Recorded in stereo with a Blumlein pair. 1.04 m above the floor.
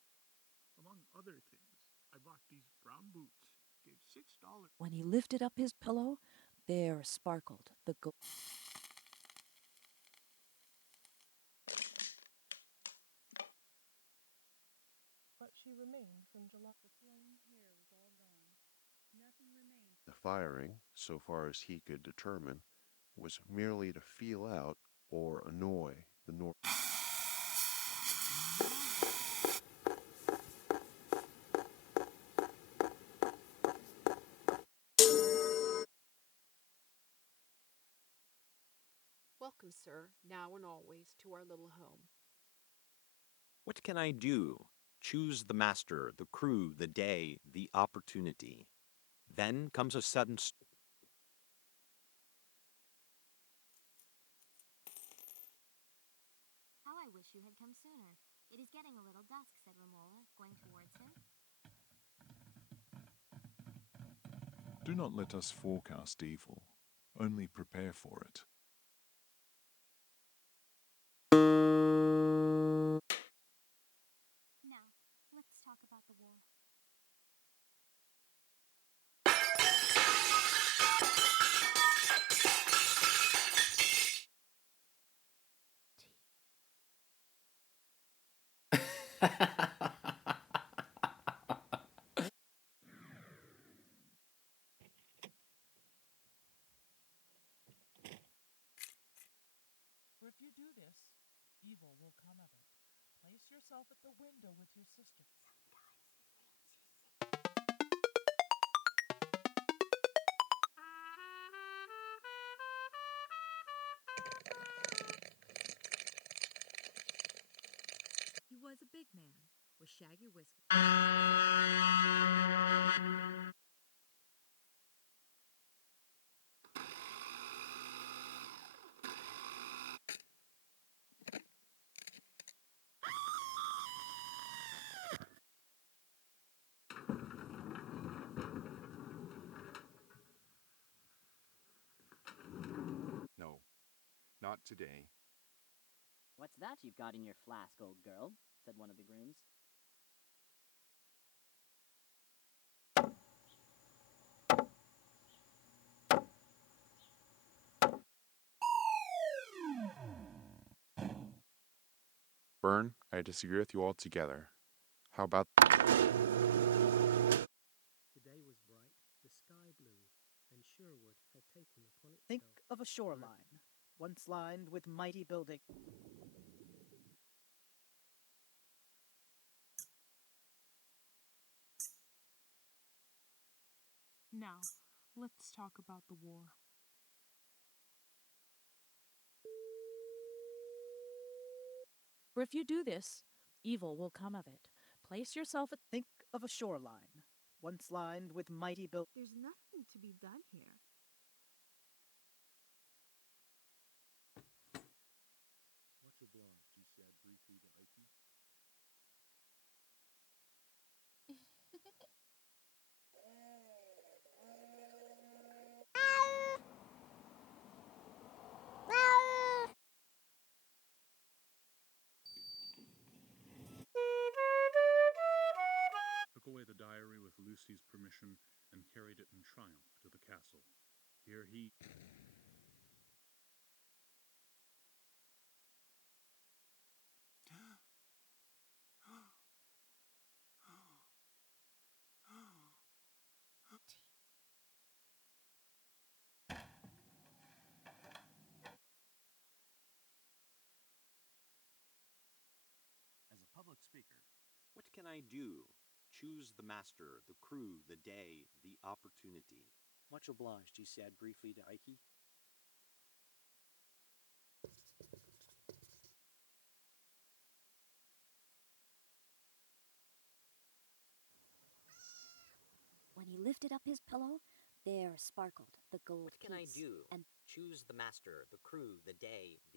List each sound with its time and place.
0.8 s a man speaking: 20° right; by 4.7 s 30° right
4.8 s a woman speaking: 35° right
8.2 s frying: 5° left
11.7 s crushing: 70° left
15.4 s a woman speaking: 65° right
16.8 s a woman speaking: 55° right
20.1 s a man speaking: 45° left
26.6 s breathing: 25° right
28.6 s dripping: 45° left
35.0 s a chime: 30° left
39.4 s a woman speaking: 20° right
43.7 s a man speaking: 45° left
50.6 s a dropped coin: 50° left
56.9 s a woman speaking: 60° right
60.5 s cutlery clinking: 25° right
64.8 s a man speaking: 30° left
71.3 s a guitar: 10° left
73.1 s a clap: 55° left
74.6 s a woman speaking: 70° right
79.2 s breaking glass: 40° right
86.0 s whispering: 5° right
88.7 s laughter: 15° left
92.8 s a whoosh: 5° left
94.8 s a door slam: 50° right
98.8 s keys jangling: 40° left
100.2 s a woman speaking: 65° left
105.3 s whispering: 60° left
107.2 s a ringtone: 30° left
110.8 s a trumpet: 30° left
114.2 s crushing: 45° right
118.5 s a woman speaking: 10° left
120.7 s a car horn: 60° left
126.6 s a blender: 55° right
130.1 s a crack: 65° left
133.0 s a scream: 50° right
136.9 s a sliding door: 30° left
143.4 s a man speaking: 55° right
146.4 s a man speaking: 35° left
153.0 s hammering: 45° left
158.6 s crushing: 20° right
162.6 s a man speaking: 20° right
165.6 s a drill: 65° right
168.2 s a man speaking: 25° left
172.3 s a man speaking: 45° left
175.7 s a splash: 45° right
179.8 s hammering: 25° right
184.3 s a woman speaking: 10° left
189.4 s an alarm: 20° right
192.4 s a woman speaking: straight ahead
195.9 s a man speaking: 5° left
199.2 s a woman speaking: 60° right
204.4 s a drawer: 40° left
206.0 s a man speaking: 65° right
211.3 s a giggle: 5° left
213.1 s a blender: 50° right
215.9 s a cat meowing: 35° left
222.2 s a sliding door: 5° right
223.9 s a flute: 20° right
226.3 s a man speaking: 30° right
231.8 s an explosion: 55° left
237.4 s a gasp: 20° left
243.9 s whispering: 30° right
246.5 s a sliding door: 5° right
253.3 s a man speaking: 50° right
254.8 s a man speaking: straight ahead
260.1 s a man speaking: 55° left
264.6 s writing: 60° right
271.3 s a cat meowing: 60° right
273.2 s a woman speaking: 60° right
276.2 s a man speaking: 60° left